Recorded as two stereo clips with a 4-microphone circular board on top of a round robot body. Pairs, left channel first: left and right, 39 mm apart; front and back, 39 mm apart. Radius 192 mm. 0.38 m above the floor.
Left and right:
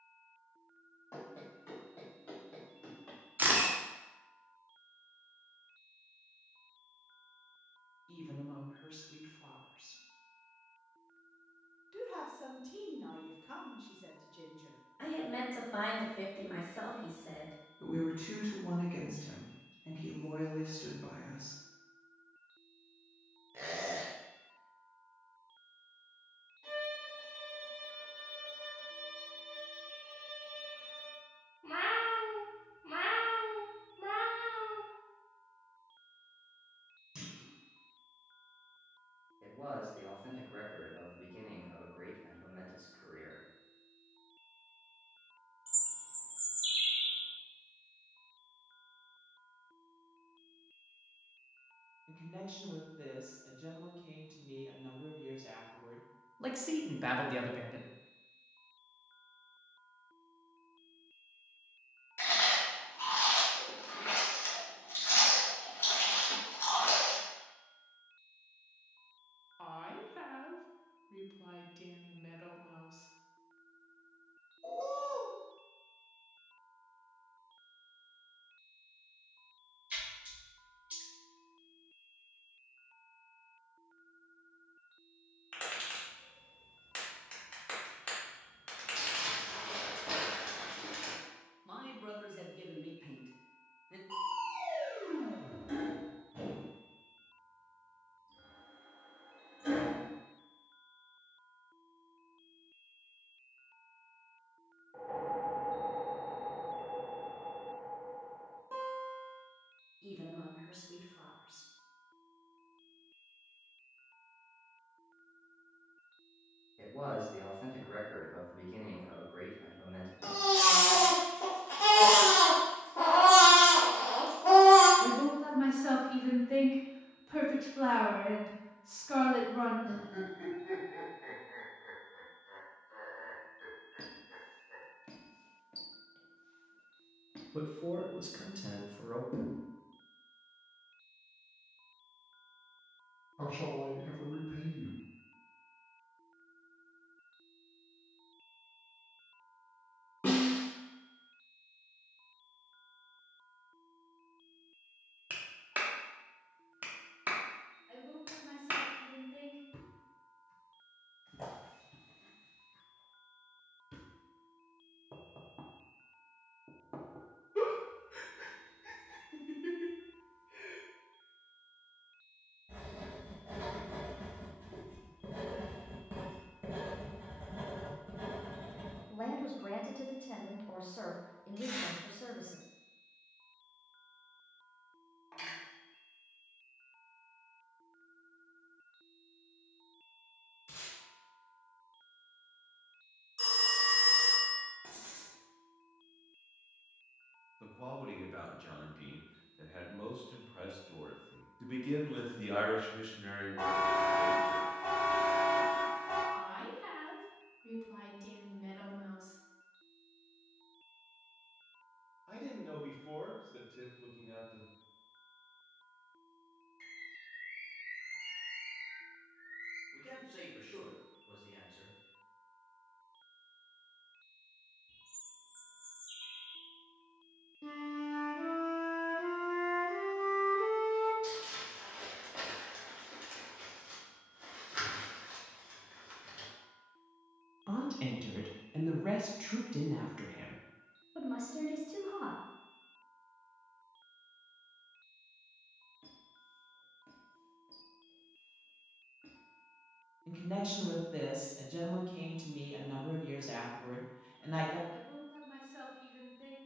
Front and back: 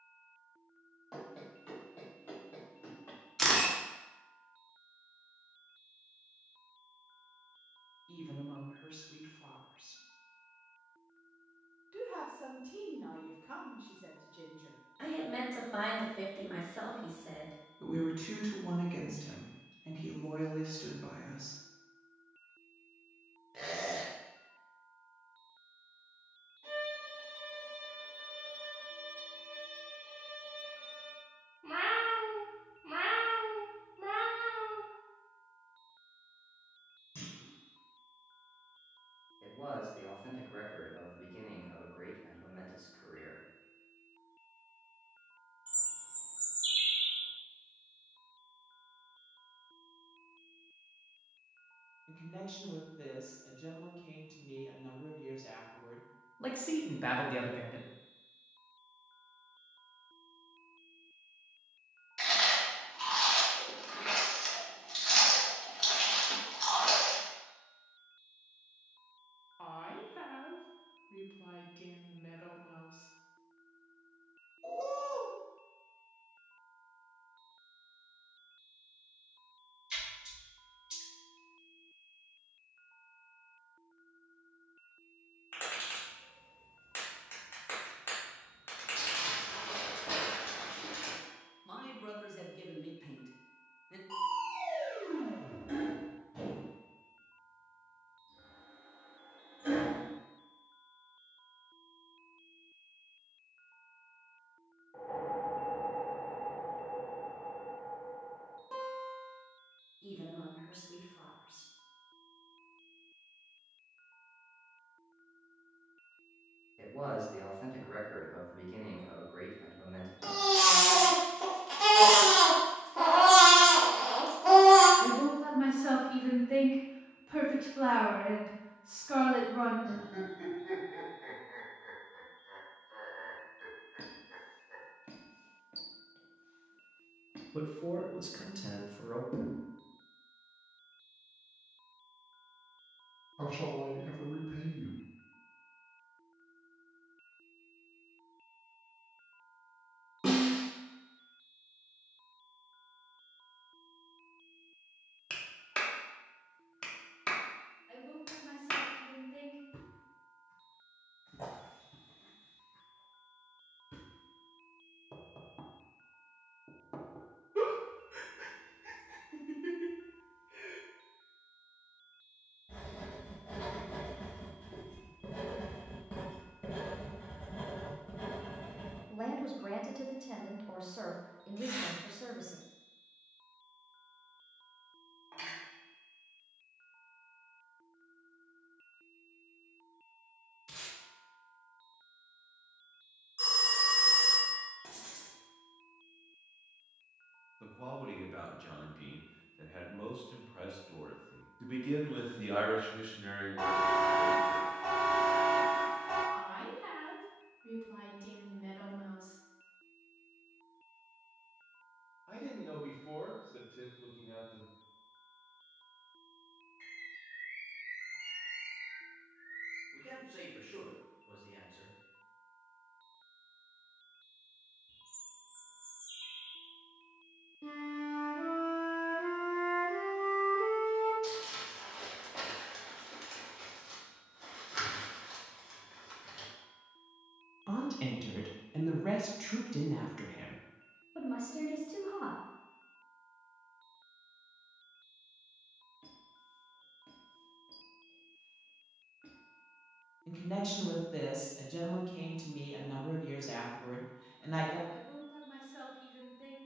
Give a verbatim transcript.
even among her sweet flowers. "Do have some tea now you've come," she said to Ginger. I had meant to find the fifty myself, he said. But we were two to one against him, and he loyally stood by us. Meow, meow, meow. It was the authentic record of the beginning of a great and momentous career. In connection with this, a gentleman came to me a number of years afterward. Like Satan, babbled the other bandit. "I have," replied Danny Meadow Mouse. My brothers have given me paint. And even among her sweet flowers. It was the authentic record of the beginning of a great and momentous... I won't let myself even think perfect flower and scarlet run... But Fort was content for a... How shall I ever repay you? I won't let myself even think... Land was granted to the tenant or serf in return for services. The quality about John Dean that had most impressed Dorothy, to begin with the Irish missionary work of nature. "I have," replied Danny Meadow Mouse. "I didn't know before," said Tip, looking out the... "We can't say for sure," was the answer. Aunt entered, and the rest trooped in after him. But mustard is too hot. In connection with this, a gentleman came to me a number of years afterward, and I got... I won't let myself even think...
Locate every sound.
1.1 s running footsteps: 90° left, 0.7 m; by 3.2 s 15° left, 1.1 m
3.4 s a camera shutter: 80° right, 0.8 m
8.1 s a woman speaking: 145° left, 1.5 m
11.9 s a woman speaking: straight behind, 1.2 m
15.0 s a woman speaking: 90° left, 1.3 m
17.8 s a woman speaking: 105° left, 1.1 m
23.5 s a squeak: 100° right, 0.5 m
26.6 s a violin: 165° right, 1.4 m
31.6 s a cat meowing: 105° left, 0.8 m
37.1 s a clunk: 15° right, 0.6 m
39.4 s a man speaking: 65° right, 1.1 m
45.7 s a bird: straight ahead, 1.1 m
52.1 s a woman speaking: 55° right, 1.1 m
56.4 s a man speaking: 15° right, 0.8 m
62.2 s chewing: 80° left, 0.8 m
69.6 s a woman speaking: 5° left, 0.9 m
74.6 s a bird: 85° left, 1.4 m
79.9 s a splash: 115° right, 1.5 m
85.5 s tapping: 25° left, 0.8 m
89.0 s crumpling: 20° right, 1.0 m
91.7 s a man speaking: 80° right, 0.9 m
94.1 s crushing: 90° right, 1.6 m
95.7 s hammering: 155° right, 1.5 m
104.9 s a whoosh: straight ahead, 0.6 m
108.7 s a guitar: 105° right, 0.8 m
110.0 s a woman speaking: 15° left, 1.7 m
116.8 s a man speaking: 85° left, 1.8 m
120.2 s a baby crying: 90° left, 0.9 m
125.0 s a woman speaking: 175° left, 1.3 m
129.8 s laughter: 75° left, 1.5 m
134.0 s a squeak: 150° left, 0.8 m
137.5 s a man speaking: 125° right, 1.0 m
139.3 s a thud: 60° left, 0.5 m
143.4 s a man speaking: 95° left, 1.7 m
150.2 s a snare drum: 100° left, 2.0 m
155.3 s a clap: 60° right, 0.8 m
157.9 s a woman speaking: 110° right, 1.5 m
159.7 s a thud: 5° left, 1.1 m
165.1 s knocking: 85° right, 0.6 m
167.6 s a giggle: 145° left, 0.8 m
172.7 s writing: 60° right, 0.9 m
179.1 s a woman speaking: 115° left, 0.9 m
181.6 s tearing paper: 10° left, 1.1 m
185.3 s cutlery clinking: 170° left, 1.1 m
190.7 s tape being pulled: 85° left, 0.7 m
193.4 s a phone ringing: 10° left, 1.0 m
194.8 s writing: 110° right, 1.0 m
197.6 s a man speaking: 130° right, 1.0 m
201.6 s a man speaking: 145° right, 0.9 m
203.6 s a buzzer: 95° left, 1.1 m
206.3 s a woman speaking: 170° right, 1.9 m
212.3 s a man speaking: 5° left, 1.1 m
216.8 s a bird: 20° left, 1.3 m
219.9 s a man speaking: 170° left, 1.4 m
224.9 s a bird: 165° right, 1.0 m
227.6 s a flute: 20° left, 1.0 m
231.2 s crumpling: 95° right, 1.4 m
237.7 s a woman speaking: 110° right, 0.8 m
241.2 s a woman speaking: 15° right, 1.1 m
246.0 s a squeak: 125° right, 0.7 m
250.3 s a woman speaking: 70° right, 1.2 m
254.9 s a woman speaking: 115° right, 1.2 m